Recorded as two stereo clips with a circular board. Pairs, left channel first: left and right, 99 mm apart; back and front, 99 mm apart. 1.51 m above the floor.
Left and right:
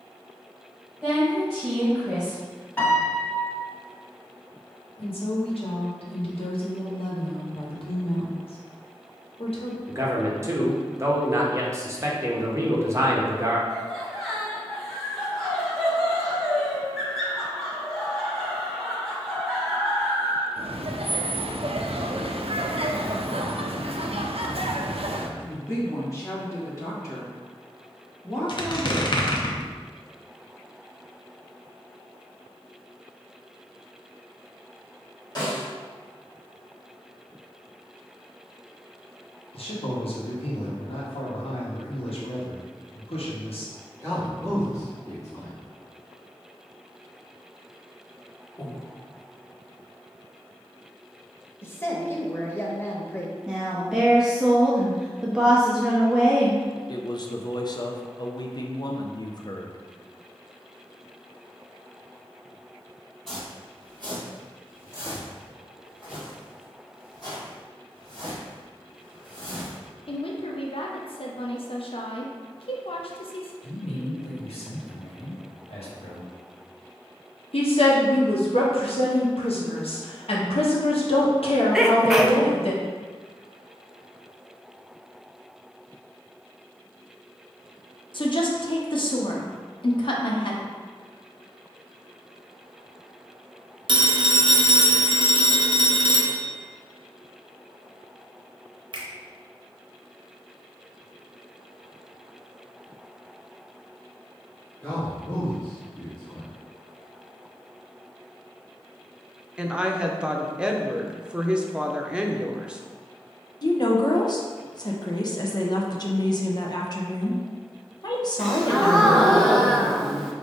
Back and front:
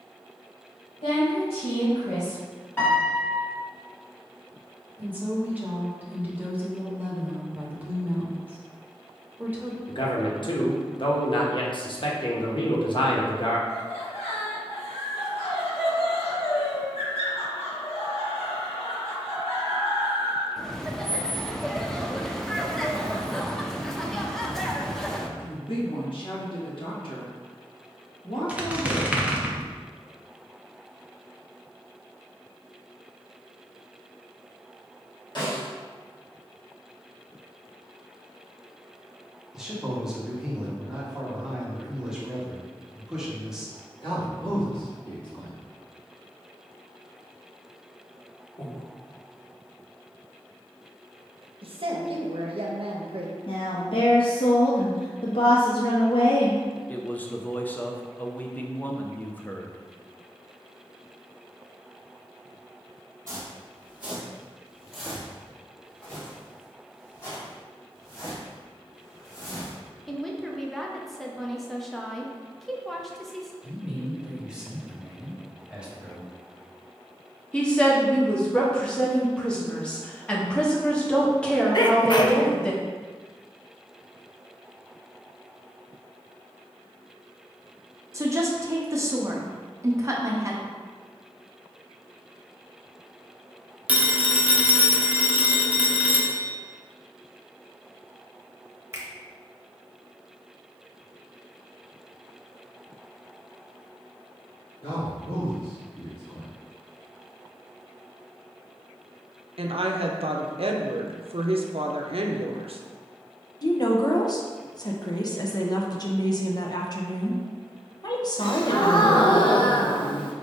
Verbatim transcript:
Then tea and crisp. And so we dropped into dozy old Lebanon by the Blue Mountains. Or to the government, too, though not yet suspecting the real design of the guard. The big one shouted to the doctor, "Walk over!" The shipboats of New England were not far behind their English brethren in pushing this out of Moses, he explained. You said you were a young man of great now, bare soul, and the bosses run away. It was the voice of a weeping woman you've heard. Said Bunny so shy. Keep watch to see. You mean that you sent him? Asked Brown. He said we was representing prisoners, and prisoners don't care how they do anything. So just take the sword and cut my head. And I had thought of Edward for his father and yours. You know, girls, said Grace as they left the gymnasium that afternoon. I'm sorry that ah.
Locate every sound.
1.0 s a woman speaking: straight behind, 1.8 m
2.8 s a piano: 135° left, 1.5 m
5.0 s a woman speaking: 75° left, 1.1 m
9.9 s a man speaking: 150° right, 0.9 m
13.7 s laughter: straight behind, 1.4 m
20.6 s laughter: 95° right, 0.6 m
25.4 s a woman speaking: 150° left, 1.6 m
28.5 s a squeak: 75° left, 0.6 m
35.4 s a snare drum: 140° left, 2.0 m
39.5 s a man speaking: 85° left, 1.0 m
44.0 s a man speaking: 145° left, 1.8 m
48.6 s breathing: 160° left, 1.8 m
51.6 s a woman speaking: 25° left, 0.8 m
53.5 s a woman speaking: 170° right, 0.6 m
56.9 s a man speaking: 110° left, 0.5 m
63.3 s footsteps: 10° left, 1.6 m; by 69.8 s 130° left, 3.5 m
70.1 s a woman speaking: 95° left, 0.5 m
73.6 s a man speaking: 80° left, 1.3 m
77.5 s a woman speaking: 100° left, 1.0 m
81.7 s a sneeze: 175° right, 0.5 m
88.1 s a woman speaking: 60° left, 0.8 m
93.9 s a phone ringing: 70° right, 0.6 m
98.9 s a finger snap: 60° right, 0.8 m
104.8 s a man speaking: 175° left, 1.7 m
109.6 s a woman speaking: 10° right, 0.5 m
113.6 s a woman speaking: 135° left, 0.7 m
118.4 s a gasp: 175° left, 0.5 m